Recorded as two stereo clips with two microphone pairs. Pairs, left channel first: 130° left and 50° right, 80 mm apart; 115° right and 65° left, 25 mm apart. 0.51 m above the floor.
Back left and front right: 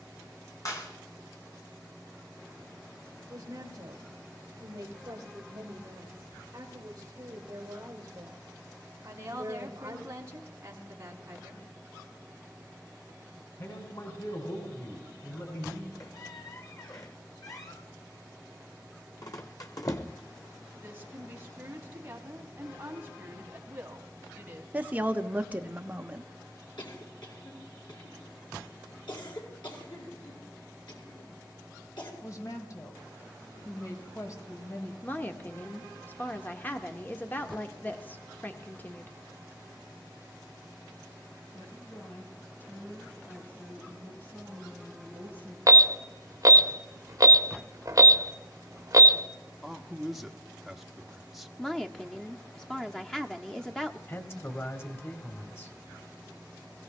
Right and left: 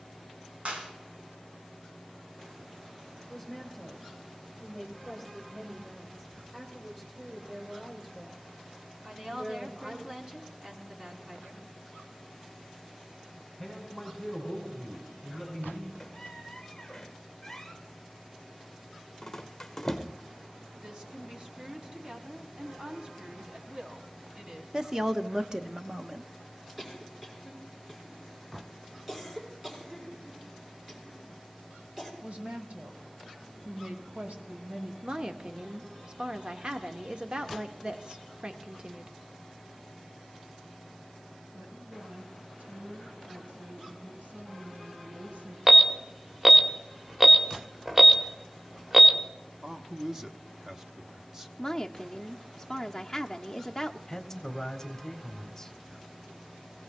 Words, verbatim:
was Manto, whom they quested many nights, afterwards told their lives there. Are they all there, Prince Lantern? Asked the bagpiper. Hang up my tail, both of you, and let me leave. This can be screwed together and unscrewed at will. It is. Missy Alden looked at him a moment. Was Manto, who made quest with many. My opinion, as far as I have any, is about like this, Frank continued. Ah, who is it? Asked the prince. My opinion, as far as I have any, is about. Hence the rising tablements.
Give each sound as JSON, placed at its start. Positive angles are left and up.
{"t": 0.7, "sound": "a clap", "azimuth_deg": 90, "distance_m": 4.0}
{"t": 3.3, "sound": "a woman speaking", "azimuth_deg": -15, "distance_m": 2.5}
{"t": 9.0, "sound": "a woman speaking", "azimuth_deg": 5, "distance_m": 4.0}
{"t": 13.6, "sound": "a man speaking", "azimuth_deg": 150, "distance_m": 4.5}
{"t": 16.0, "sound": "a squeak", "azimuth_deg": 165, "distance_m": 1.5}
{"t": 20.8, "sound": "a woman speaking", "azimuth_deg": 15, "distance_m": 3.5}
{"t": 24.7, "sound": "a woman speaking", "azimuth_deg": 10, "distance_m": 0.9}
{"t": 26.8, "sound": "a cough", "azimuth_deg": 140, "distance_m": 6.0}
{"t": 32.2, "sound": "a woman speaking", "azimuth_deg": 90, "distance_m": 3.0}
{"t": 35.0, "sound": "a woman speaking", "azimuth_deg": 80, "distance_m": 1.2}
{"t": 41.5, "sound": "a woman speaking", "azimuth_deg": 70, "distance_m": 7.0}
{"t": 45.7, "sound": "an alarm", "azimuth_deg": -10, "distance_m": 1.3}
{"t": 49.6, "sound": "a man speaking", "azimuth_deg": 30, "distance_m": 1.0}
{"t": 51.6, "sound": "a woman speaking", "azimuth_deg": -150, "distance_m": 0.7}
{"t": 54.1, "sound": "a man speaking", "azimuth_deg": 180, "distance_m": 1.6}